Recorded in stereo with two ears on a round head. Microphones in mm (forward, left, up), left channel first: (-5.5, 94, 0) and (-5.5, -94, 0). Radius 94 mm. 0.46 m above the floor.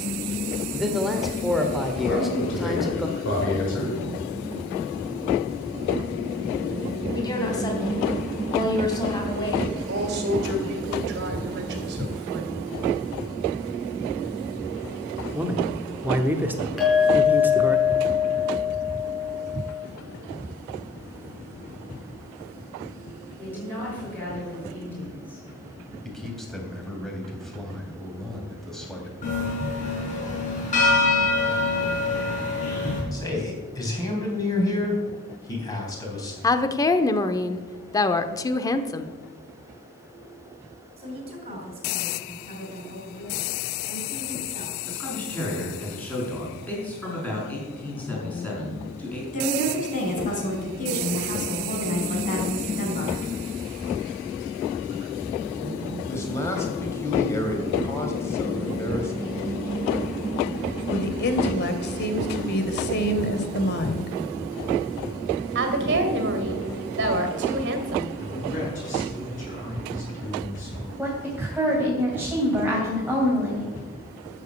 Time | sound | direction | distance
0.7 | a man speaking | centre (ahead or behind) | 1.7 m
2.1 | a man speaking | 65° left (ahead or behind) | 6.5 m
7.1 | a woman speaking | 20° left (ahead or behind) | 3 m
9.9 | a man speaking | 55° right (ahead or behind) | 2 m
15.3 | a man speaking | 10° right (ahead or behind) | 1.0 m
16.8 | a clink | centre (ahead or behind) | 6.5 m
23.4 | a woman speaking | 10° left (ahead or behind) | 7.5 m
26.0 | a man speaking | centre (ahead or behind) | 3 m
29.2 | a bell | 35° left (ahead or behind) | 5.5 m
33.1 | a man speaking | 20° left (ahead or behind) | 3.5 m
36.4 | a woman speaking | 15° left (ahead or behind) | 0.8 m
41.0 | a woman speaking | 30° right (ahead or behind) | 4.5 m
44.9 | a man speaking | 10° left (ahead or behind) | 5 m
49.3 | a woman speaking | 40° left (ahead or behind) | 4 m
56.0 | a man speaking | 15° left (ahead or behind) | 3 m
60.9 | a woman speaking | 50° left (ahead or behind) | 2 m
65.5 | a woman speaking | 60° right (ahead or behind) | 2.5 m
68.2 | a man speaking | 40° left (ahead or behind) | 8 m
71.0 | a woman speaking | 10° right (ahead or behind) | 3 m